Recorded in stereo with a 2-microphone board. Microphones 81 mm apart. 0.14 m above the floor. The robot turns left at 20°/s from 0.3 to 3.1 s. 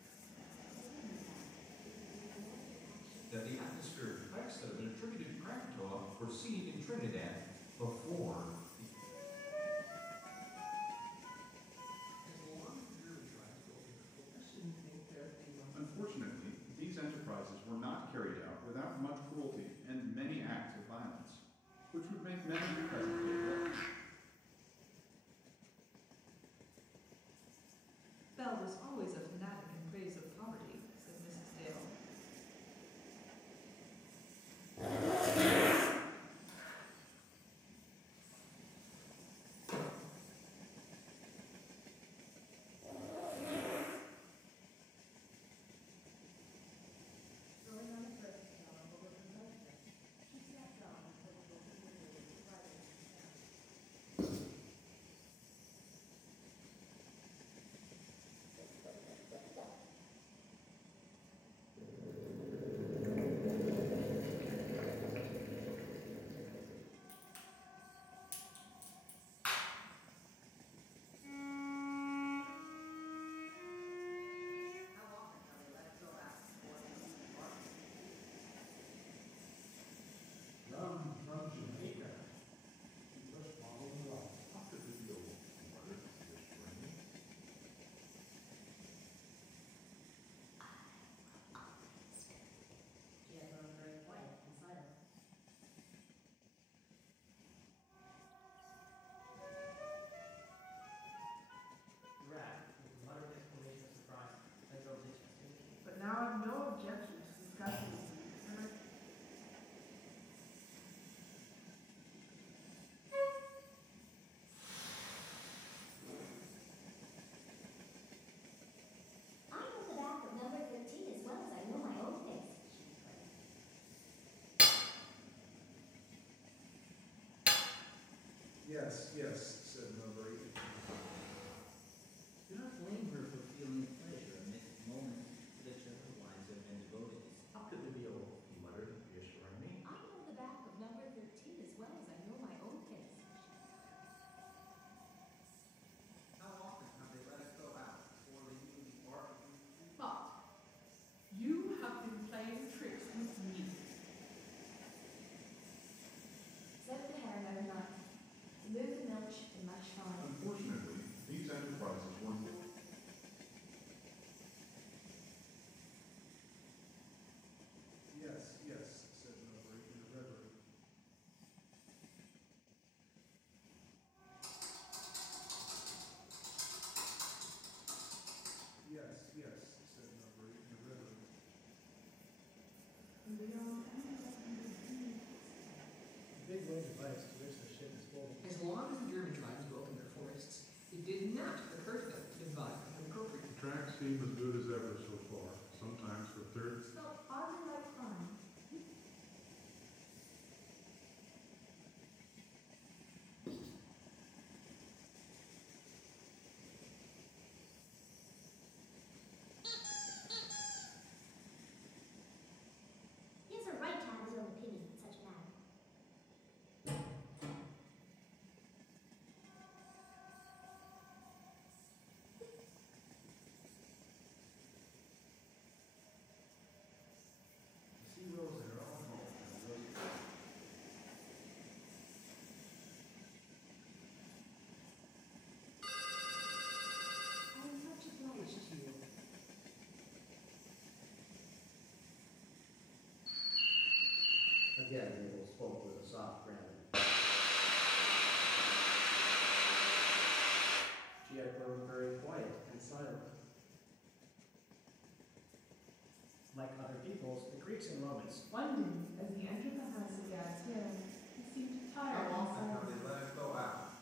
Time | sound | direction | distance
0.7 | a woman speaking | 20° right (ahead or behind) | 1.1 m
3.3 | a man speaking | 10° left (ahead or behind) | 1.7 m
8.9 | a flute | 40° left (ahead or behind) | 1.3 m
12.3 | a man speaking | 10° left (ahead or behind) | 1.3 m
14.3 | a woman speaking | 25° left (ahead or behind) | 1.6 m
15.7 | a man speaking | 40° right (ahead or behind) | 1.3 m
22.5 | a blender | 10° right (ahead or behind) | 0.5 m
28.4 | a woman speaking | centre (ahead or behind) | 1.1 m
34.8 | a zipper | centre (ahead or behind) | 0.8 m
36.5 | a zipper | 55° left (ahead or behind) | 1.3 m
42.8 | a zipper | 25° right (ahead or behind) | 0.7 m
47.6 | a woman speaking | 40° left (ahead or behind) | 1.9 m
54.2 | writing | 45° right (ahead or behind) | 1.5 m
58.6 | a whoosh | 60° right (ahead or behind) | 1.1 m
61.8 | boiling | 35° right (ahead or behind) | 0.7 m
67.1 | a crack | 30° left (ahead or behind) | 1.3 m
69.5 | a clap | 15° left (ahead or behind) | 1.0 m
71.2 | a violin | 15° left (ahead or behind) | 1.0 m
74.9 | a man speaking | 40° right (ahead or behind) | 1.6 m
80.6 | a man speaking | 40° right (ahead or behind) | 2 m
84.5 | a man speaking | 10° right (ahead or behind) | 1.4 m
90.6 | whispering | 5° right (ahead or behind) | 1.1 m
93.2 | a woman speaking | 10° right (ahead or behind) | 1.2 m
99.2 | a flute | 10° left (ahead or behind) | 1.1 m
102.2 | a man speaking | 50° left (ahead or behind) | 1.9 m
105.8 | a woman speaking | 15° left (ahead or behind) | 1.0 m
107.7 | a clunk | 60° right (ahead or behind) | 1.2 m
113.1 | a flute | 55° right (ahead or behind) | 1.0 m
114.5 | a splash | 60° right (ahead or behind) | 1.9 m
116.0 | a drawer | 60° right (ahead or behind) | 1.7 m
119.5 | a woman speaking | 50° left (ahead or behind) | 1.8 m
124.6 | hammering | 15° right (ahead or behind) | 0.5 m
128.6 | a man speaking | 40° right (ahead or behind) | 1.9 m
130.6 | a drawer | 40° right (ahead or behind) | 1.6 m
132.5 | a man speaking | 20° left (ahead or behind) | 1.7 m
137.5 | a man speaking | 40° left (ahead or behind) | 1.3 m
139.8 | a woman speaking | 5° right (ahead or behind) | 1.2 m
146.4 | a man speaking | 25° left (ahead or behind) | 1.9 m
150.0 | a woman speaking | 10° right (ahead or behind) | 1.8 m
156.8 | a woman speaking | 10° left (ahead or behind) | 1.6 m
160.2 | a man speaking | 35° right (ahead or behind) | 1.7 m
162.4 | a piano | 55° right (ahead or behind) | 0.6 m
168.1 | a man speaking | 40° right (ahead or behind) | 1.4 m
174.4 | typing on a keyboard | 45° right (ahead or behind) | 2 m
178.8 | a man speaking | 15° right (ahead or behind) | 1.2 m
183.2 | a woman speaking | 50° left (ahead or behind) | 2 m
186.4 | a man speaking | 10° right (ahead or behind) | 1.3 m
188.4 | a man speaking | 5° left (ahead or behind) | 1.1 m
193.5 | a man speaking | 5° left (ahead or behind) | 1.0 m
196.8 | a woman speaking | 20° left (ahead or behind) | 1.7 m
198.7 | a whoosh | 15° right (ahead or behind) | 0.7 m
203.5 | writing | 15° left (ahead or behind) | 0.9 m
209.6 | a squeak | 80° left | 0.6 m
213.5 | a woman speaking | 5° left (ahead or behind) | 1.3 m
216.8 | a door slam | 55° right (ahead or behind) | 2 m
222.4 | a cowbell | 30° left (ahead or behind) | 1.1 m
228.0 | a man speaking | 25° left (ahead or behind) | 1.1 m
229.9 | a gunshot | 40° right (ahead or behind) | 1.1 m
235.8 | a ringtone | 5° left (ahead or behind) | 1.2 m
237.5 | a woman speaking | 5° right (ahead or behind) | 1.6 m
243.3 | a bird | 65° left (ahead or behind) | 1.7 m
244.8 | a man speaking | 50° left (ahead or behind) | 2.0 m
246.9 | a hiss | 10° left (ahead or behind) | 0.8 m
251.2 | a woman speaking | 50° right (ahead or behind) | 2 m
256.5 | a man speaking | 5° right (ahead or behind) | 1.3 m
258.5 | a woman speaking | 35° left (ahead or behind) | 1.5 m
262.1 | a man speaking | 15° left (ahead or behind) | 2 m